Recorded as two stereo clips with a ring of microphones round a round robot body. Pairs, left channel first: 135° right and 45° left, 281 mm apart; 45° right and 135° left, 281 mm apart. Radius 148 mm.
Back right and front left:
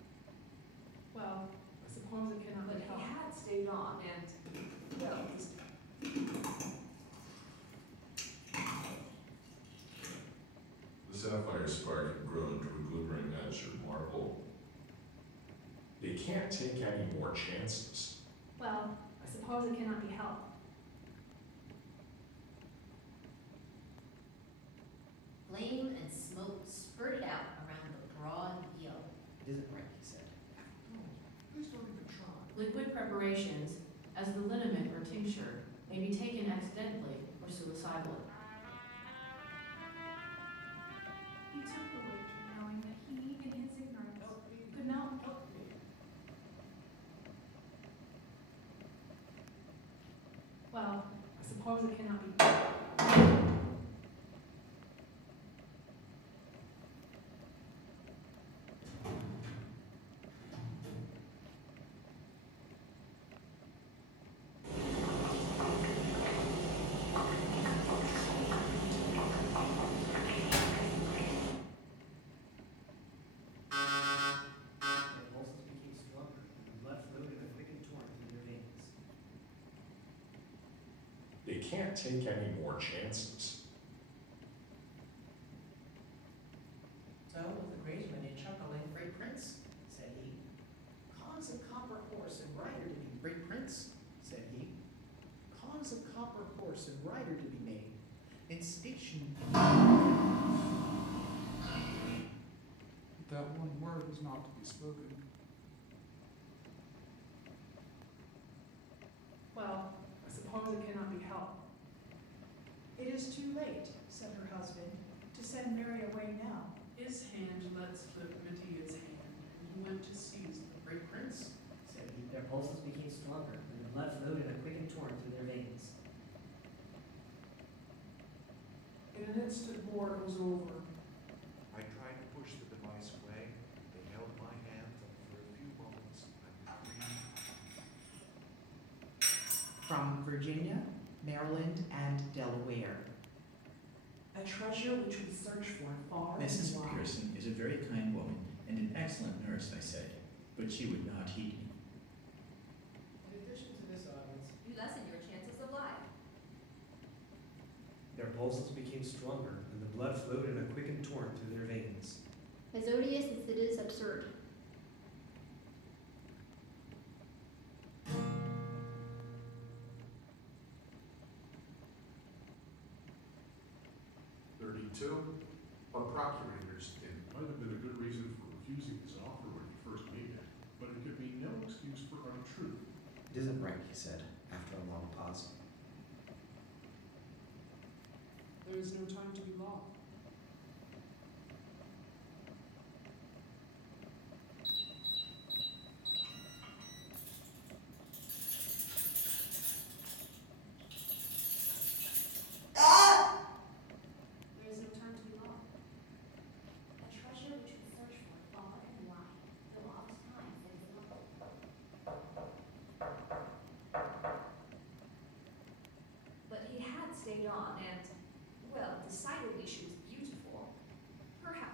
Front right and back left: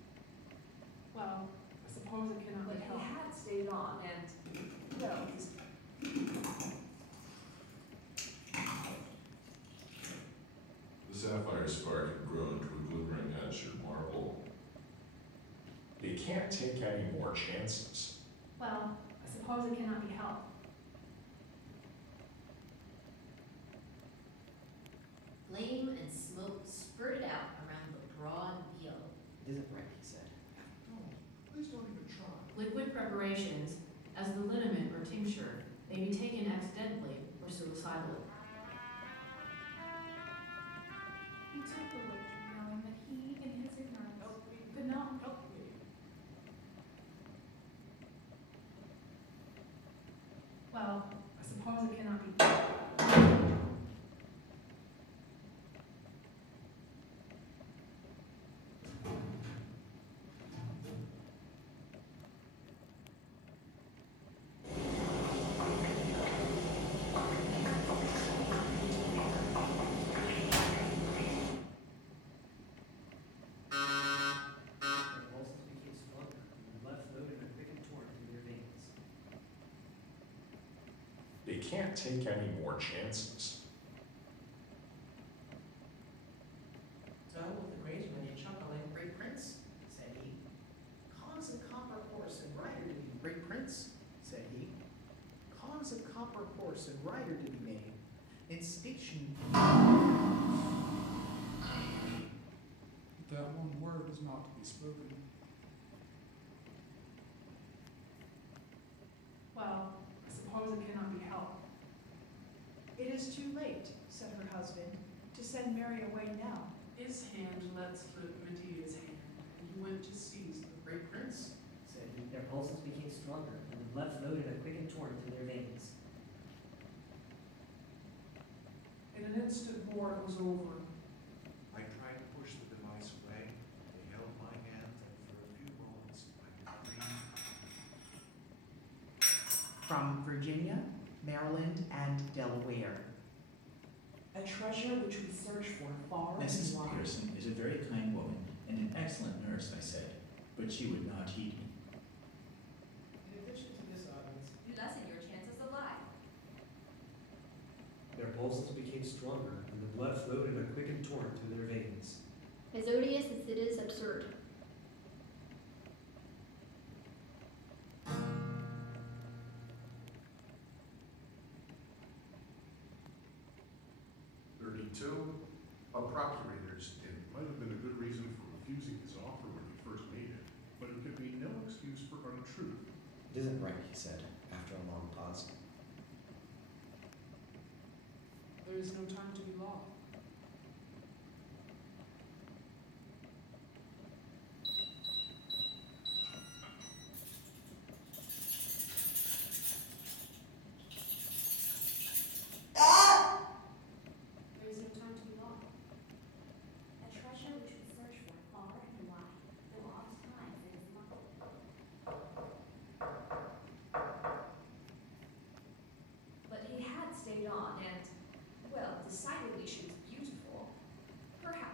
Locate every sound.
1.1 s a woman speaking: 85° right, 0.6 m
2.6 s a woman speaking: 60° left, 1.5 m
4.5 s chewing: 70° right, 1.4 m
11.1 s a man speaking: 40° left, 1.9 m
16.0 s a man speaking: 170° left, 1.5 m
18.6 s a woman speaking: 120° left, 1.5 m
25.5 s a woman speaking: 140° left, 1.4 m
29.4 s a man speaking: 85° left, 0.7 m
30.8 s a man speaking: 50° left, 1.9 m
32.5 s a woman speaking: 80° left, 1.9 m
38.3 s a trumpet: 85° left, 1.6 m
41.5 s a woman speaking: 65° left, 2.0 m
44.2 s a man speaking: 150° right, 0.7 m
50.7 s a woman speaking: 110° left, 1.4 m
52.4 s a door slam: 65° left, 0.9 m
58.8 s a drawer: 85° left, 1.6 m
64.6 s boiling: 35° left, 1.1 m
70.5 s a gunshot: 175° left, 1.1 m
73.7 s an alarm clock: 60° left, 1.8 m
75.1 s a man speaking: 75° left, 1.9 m
81.5 s a man speaking: 45° left, 0.9 m
87.3 s a woman speaking: 95° left, 1.8 m
88.9 s a man speaking: 110° left, 1.5 m
93.2 s a man speaking: 60° left, 0.7 m
99.3 s dripping: 120° left, 0.9 m
103.2 s a woman speaking: 145° left, 0.6 m
109.5 s a woman speaking: 110° left, 1.1 m
113.0 s a woman speaking: 85° left, 1.4 m
117.0 s a woman speaking: 90° left, 1.9 m
120.8 s a man speaking: 115° left, 1.6 m
122.3 s a man speaking: 75° left, 1.5 m
129.1 s a woman speaking: 165° left, 1.4 m
131.7 s a man speaking: 40° right, 0.8 m
136.7 s a doorbell: 40° left, 2.0 m
139.9 s a woman speaking: 20° left, 0.7 m
144.3 s a woman speaking: 75° left, 1.2 m
146.4 s a man speaking: 15° left, 0.7 m
153.2 s a man speaking: 15° left, 1.1 m
154.6 s a woman speaking: 90° right, 0.9 m
158.2 s a man speaking: 45° right, 0.8 m
162.7 s a woman speaking: 100° left, 0.6 m
168.1 s a guitar: 75° left, 1.1 m
174.6 s a man speaking: 105° left, 1.4 m
177.3 s a man speaking: 75° left, 0.7 m
183.3 s a man speaking: 165° right, 0.8 m
188.7 s a woman speaking: 85° left, 0.6 m
194.6 s an alarm: 65° left, 1.8 m
197.1 s keys jangling: 70° left, 1.8 m
202.8 s a scream: 10° left, 0.9 m
204.6 s a woman speaking: 25° left, 1.4 m
207.0 s a woman speaking: 30° left, 1.9 m
211.1 s knocking: 105° left, 1.5 m
216.5 s a woman speaking: 5° left, 1.1 m